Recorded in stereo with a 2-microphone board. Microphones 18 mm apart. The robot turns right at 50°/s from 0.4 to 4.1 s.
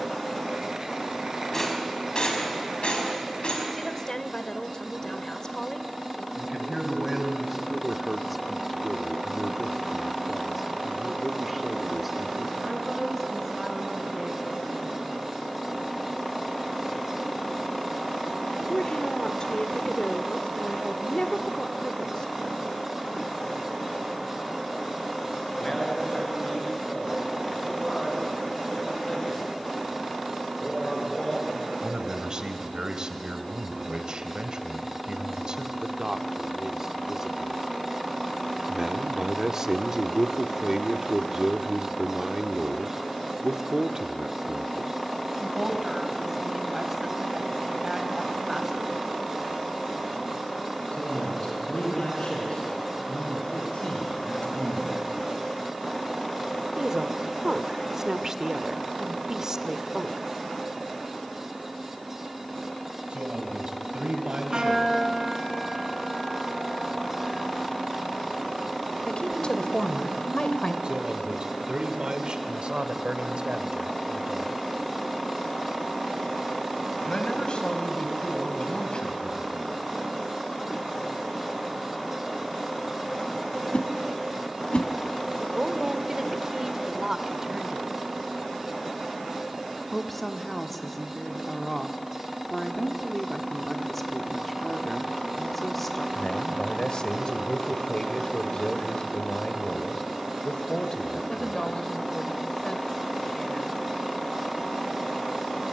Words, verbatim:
See them standing by that old tumble down house, Polly? You can hear the wailing. It hurts completely. What you show me is working out to me think it over, and I've never forgotten the rest. One of them received a very severe wound, which eventually gave him considerable. The doctor was visible. Men, by their sins and willful failure to observe his benign laws, were thwarting that purpose. Vulgar was leading by systematic and bad luck classes. He's a punk, snapped the other. A beastly funk. Three by I keep it to the former. Might find thirty-five and I saw that burning the scavenger. I never saw you before without your brother. The old man fitted the key to the lock and turned it. Hope some house isn't very far off, for I don't believe I can lug this boot much farther. I'm so stuck. Men, by their sins and willful failure to observe his benign laws, were thwarting that. Seven dollars and forty-two cents, she announced.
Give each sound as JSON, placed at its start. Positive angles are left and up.
{"t": 1.5, "sound": "a rattle", "side_deg": 15, "distance_m": 4.5}
{"t": 3.7, "sound": "a woman speaking", "side_deg": 20, "distance_m": 1.7}
{"t": 6.3, "sound": "a man speaking", "side_deg": -15, "distance_m": 3.5}
{"t": 7.7, "sound": "a man speaking", "side_deg": -5, "distance_m": 1.2}
{"t": 12.6, "sound": "a woman speaking", "side_deg": -15, "distance_m": 5.5}
{"t": 18.6, "sound": "a woman speaking", "side_deg": 50, "distance_m": 1.1}
{"t": 25.6, "sound": "a man speaking", "side_deg": 25, "distance_m": 7.5}
{"t": 31.8, "sound": "a man speaking", "side_deg": -45, "distance_m": 2.0}
{"t": 35.8, "sound": "a man speaking", "side_deg": -30, "distance_m": 1.1}
{"t": 38.7, "sound": "a man speaking", "side_deg": -25, "distance_m": 0.8}
{"t": 45.4, "sound": "a woman speaking", "side_deg": -25, "distance_m": 3.5}
{"t": 50.9, "sound": "a man speaking", "side_deg": 70, "distance_m": 6.0}
{"t": 56.8, "sound": "a woman speaking", "side_deg": -30, "distance_m": 1.2}
{"t": 63.1, "sound": "a man speaking", "side_deg": -65, "distance_m": 3.5}
{"t": 64.5, "sound": "a piano", "side_deg": -25, "distance_m": 6.0}
{"t": 69.0, "sound": "a woman speaking", "side_deg": 60, "distance_m": 2.0}
{"t": 70.8, "sound": "a man speaking", "side_deg": -50, "distance_m": 1.8}
{"t": 72.5, "sound": "a man speaking", "side_deg": -55, "distance_m": 1.5}
{"t": 77.1, "sound": "a man speaking", "side_deg": 55, "distance_m": 3.0}
{"t": 83.7, "sound": "a whoosh", "side_deg": 65, "distance_m": 2.5}
{"t": 85.4, "sound": "a woman speaking", "side_deg": -20, "distance_m": 1.5}
{"t": 89.9, "sound": "a woman speaking", "side_deg": 10, "distance_m": 1.3}
{"t": 96.2, "sound": "a man speaking", "side_deg": 50, "distance_m": 2.0}
{"t": 101.3, "sound": "a woman speaking", "side_deg": 35, "distance_m": 1.7}